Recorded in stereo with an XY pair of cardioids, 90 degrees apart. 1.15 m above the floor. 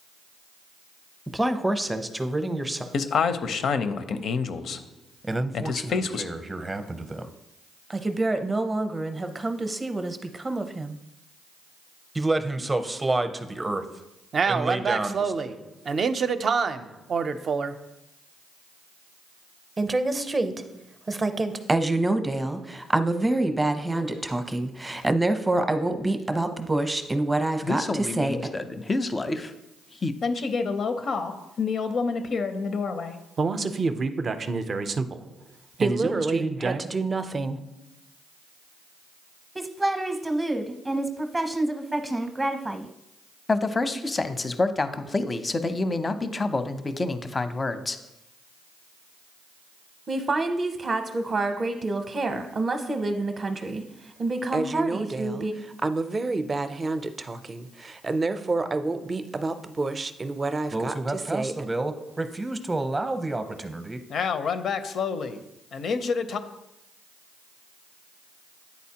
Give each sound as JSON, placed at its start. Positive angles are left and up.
{"t": 1.3, "sound": "a man speaking", "azimuth_deg": -5, "distance_m": 0.6}
{"t": 2.9, "sound": "a man speaking", "azimuth_deg": 65, "distance_m": 0.6}
{"t": 5.2, "sound": "a man speaking", "azimuth_deg": -20, "distance_m": 0.7}
{"t": 7.9, "sound": "a woman speaking", "azimuth_deg": -25, "distance_m": 0.7}
{"t": 12.2, "sound": "a man speaking", "azimuth_deg": -20, "distance_m": 0.6}
{"t": 14.3, "sound": "a man speaking", "azimuth_deg": -50, "distance_m": 0.5}
{"t": 19.8, "sound": "a woman speaking", "azimuth_deg": -25, "distance_m": 0.6}
{"t": 21.7, "sound": "a woman speaking", "azimuth_deg": -15, "distance_m": 0.7}
{"t": 27.6, "sound": "a man speaking", "azimuth_deg": 30, "distance_m": 0.5}
{"t": 30.2, "sound": "a woman speaking", "azimuth_deg": 65, "distance_m": 0.6}
{"t": 33.4, "sound": "a man speaking", "azimuth_deg": -40, "distance_m": 0.6}
{"t": 35.8, "sound": "a woman speaking", "azimuth_deg": -30, "distance_m": 0.5}
{"t": 39.5, "sound": "a woman speaking", "azimuth_deg": -15, "distance_m": 0.7}
{"t": 43.5, "sound": "a man speaking", "azimuth_deg": 30, "distance_m": 0.5}
{"t": 50.1, "sound": "a woman speaking", "azimuth_deg": -35, "distance_m": 0.6}
{"t": 54.5, "sound": "a woman speaking", "azimuth_deg": -30, "distance_m": 0.5}
{"t": 60.7, "sound": "a man speaking", "azimuth_deg": -20, "distance_m": 0.7}
{"t": 64.1, "sound": "a man speaking", "azimuth_deg": 65, "distance_m": 0.6}